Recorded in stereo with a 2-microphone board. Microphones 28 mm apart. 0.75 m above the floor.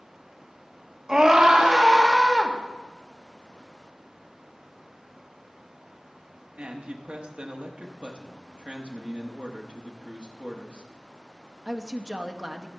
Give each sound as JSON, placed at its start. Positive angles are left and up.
{"t": 1.1, "sound": "a scream", "side_deg": -25, "distance_m": 1.4}
{"t": 6.6, "sound": "a man speaking", "side_deg": -45, "distance_m": 1.2}
{"t": 11.7, "sound": "a woman speaking", "side_deg": -30, "distance_m": 0.7}